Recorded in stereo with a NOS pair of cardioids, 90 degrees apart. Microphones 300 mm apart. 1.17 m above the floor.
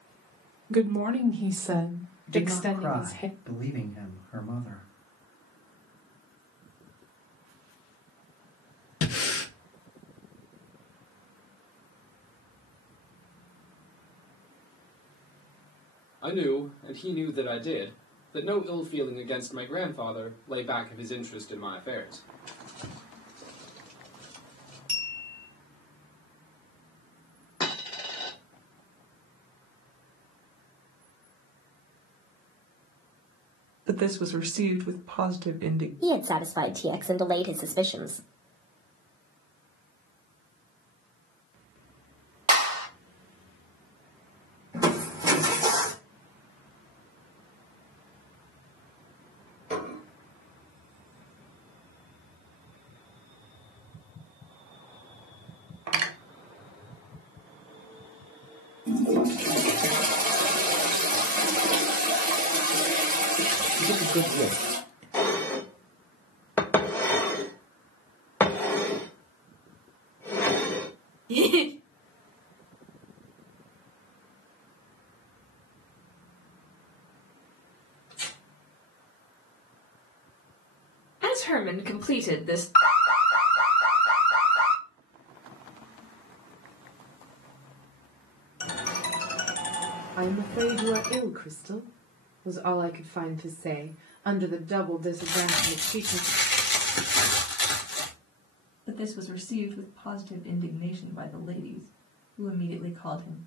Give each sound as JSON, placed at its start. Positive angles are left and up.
{"t": 0.7, "sound": "a woman speaking", "azimuth_deg": -40, "distance_m": 0.7}
{"t": 2.3, "sound": "a man speaking", "azimuth_deg": 10, "distance_m": 1.9}
{"t": 9.0, "sound": "breathing", "azimuth_deg": 50, "distance_m": 0.7}
{"t": 16.2, "sound": "a man speaking", "azimuth_deg": 15, "distance_m": 1.1}
{"t": 22.5, "sound": "a drawer", "azimuth_deg": -25, "distance_m": 1.8}
{"t": 24.9, "sound": "a clink", "azimuth_deg": -30, "distance_m": 1.3}
{"t": 27.6, "sound": "a dropped coin", "azimuth_deg": 15, "distance_m": 1.5}
{"t": 33.9, "sound": "a woman speaking", "azimuth_deg": -65, "distance_m": 0.6}
{"t": 36.0, "sound": "a woman speaking", "azimuth_deg": -15, "distance_m": 0.6}
{"t": 42.5, "sound": "a clap", "azimuth_deg": -25, "distance_m": 1.6}
{"t": 44.7, "sound": "crushing", "azimuth_deg": -15, "distance_m": 1.1}
{"t": 49.7, "sound": "dishes clattering", "azimuth_deg": -25, "distance_m": 1.8}
{"t": 55.9, "sound": "cutlery clinking", "azimuth_deg": -60, "distance_m": 0.7}
{"t": 58.9, "sound": "a toilet flushing", "azimuth_deg": -30, "distance_m": 1.0}
{"t": 63.8, "sound": "a man speaking", "azimuth_deg": -25, "distance_m": 0.9}
{"t": 65.1, "sound": "dishes clattering", "azimuth_deg": 5, "distance_m": 0.7}
{"t": 71.3, "sound": "a giggle", "azimuth_deg": -50, "distance_m": 0.7}
{"t": 78.1, "sound": "tearing paper", "azimuth_deg": 20, "distance_m": 1.7}
{"t": 81.2, "sound": "a woman speaking", "azimuth_deg": 35, "distance_m": 1.0}
{"t": 82.8, "sound": "an alarm", "azimuth_deg": 30, "distance_m": 1.3}
{"t": 88.6, "sound": "a ringtone", "azimuth_deg": 30, "distance_m": 1.3}
{"t": 90.2, "sound": "a woman speaking", "azimuth_deg": -35, "distance_m": 0.6}
{"t": 95.2, "sound": "a crack", "azimuth_deg": 40, "distance_m": 0.9}
{"t": 98.9, "sound": "a woman speaking", "azimuth_deg": 20, "distance_m": 2.0}